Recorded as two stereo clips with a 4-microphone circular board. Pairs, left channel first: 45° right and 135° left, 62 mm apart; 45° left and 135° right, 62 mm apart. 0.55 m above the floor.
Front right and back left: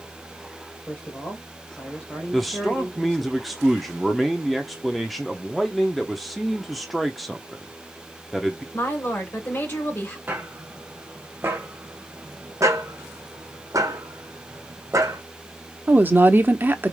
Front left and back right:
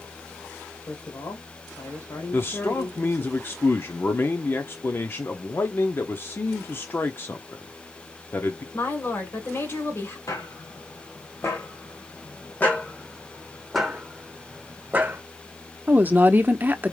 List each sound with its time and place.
0.9 s a man speaking: 30° left, 2 m
2.3 s a man speaking: 45° left, 0.7 m
8.7 s a woman speaking: straight ahead, 2.5 m
10.3 s footsteps: 75° left, 2 m; by 15.2 s 165° left, 1.6 m
15.9 s a woman speaking: 175° left, 0.9 m